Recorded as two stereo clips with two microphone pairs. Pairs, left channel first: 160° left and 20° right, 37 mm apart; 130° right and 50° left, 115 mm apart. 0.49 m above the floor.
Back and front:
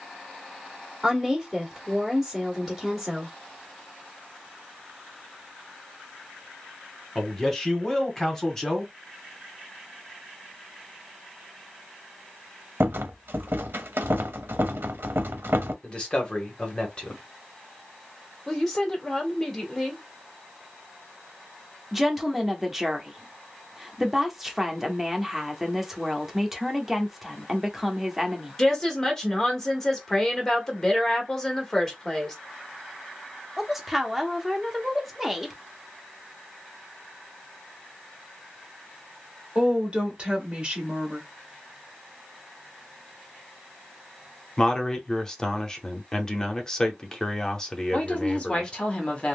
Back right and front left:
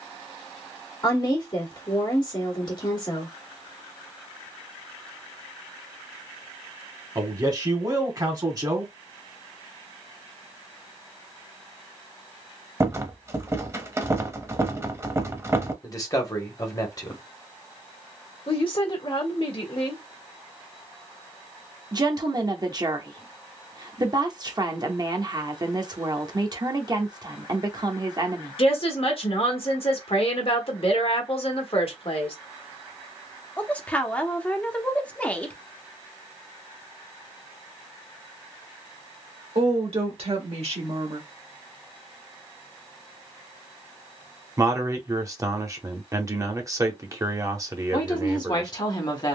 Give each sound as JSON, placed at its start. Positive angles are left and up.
{"t": 1.0, "sound": "a woman speaking", "azimuth_deg": -100, "distance_m": 1.5}
{"t": 7.2, "sound": "a man speaking", "azimuth_deg": 85, "distance_m": 1.3}
{"t": 12.8, "sound": "a rattle", "azimuth_deg": -15, "distance_m": 0.6}
{"t": 15.8, "sound": "a man speaking", "azimuth_deg": -155, "distance_m": 1.0}
{"t": 18.5, "sound": "a woman speaking", "azimuth_deg": -115, "distance_m": 1.3}
{"t": 21.9, "sound": "a woman speaking", "azimuth_deg": 50, "distance_m": 0.8}
{"t": 28.6, "sound": "a woman speaking", "azimuth_deg": -120, "distance_m": 1.1}
{"t": 33.6, "sound": "a woman speaking", "azimuth_deg": -80, "distance_m": 0.7}
{"t": 39.5, "sound": "a woman speaking", "azimuth_deg": 40, "distance_m": 1.4}
{"t": 44.6, "sound": "a man speaking", "azimuth_deg": 90, "distance_m": 0.8}
{"t": 47.9, "sound": "a woman speaking", "azimuth_deg": -155, "distance_m": 1.3}